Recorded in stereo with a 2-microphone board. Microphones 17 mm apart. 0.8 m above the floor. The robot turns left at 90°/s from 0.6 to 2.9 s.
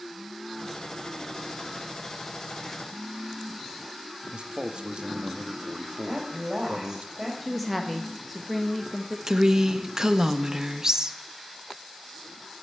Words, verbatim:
His pulse was in one forty-four. At last. She was happy, supremely complete. Three kilometers.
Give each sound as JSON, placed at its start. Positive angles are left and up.
{"t": 4.3, "sound": "a man speaking", "side_deg": -65, "distance_m": 0.9}
{"t": 6.1, "sound": "a woman speaking", "side_deg": -35, "distance_m": 3.5}
{"t": 7.4, "sound": "a woman speaking", "side_deg": 0, "distance_m": 0.8}
{"t": 9.3, "sound": "a woman speaking", "side_deg": -30, "distance_m": 0.7}